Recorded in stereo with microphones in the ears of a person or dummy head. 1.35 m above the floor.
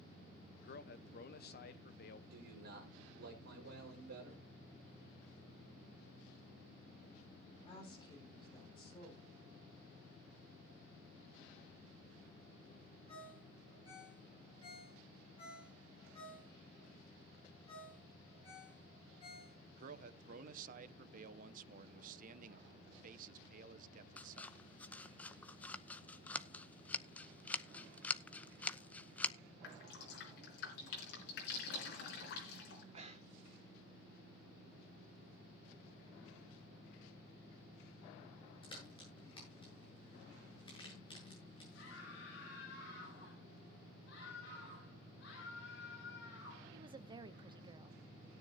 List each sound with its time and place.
0.6 s a man speaking: 55° left (ahead or behind), 1.0 m
2.3 s a man speaking: 55° right (ahead or behind), 5 m
7.7 s a woman speaking: 30° left (ahead or behind), 4.5 m
13.1 s a ringtone: 30° left (ahead or behind), 9 m
19.8 s a man speaking: 50° right (ahead or behind), 0.7 m
24.2 s scissors: 10° left (ahead or behind), 0.7 m
29.6 s dripping: 70° left (ahead or behind), 4 m
32.9 s breathing: 40° right (ahead or behind), 1.8 m
38.6 s a crack: 30° left (ahead or behind), 8 m
41.7 s a scream: 75° left (ahead or behind), 5.5 m
46.7 s a woman speaking: 25° right (ahead or behind), 0.7 m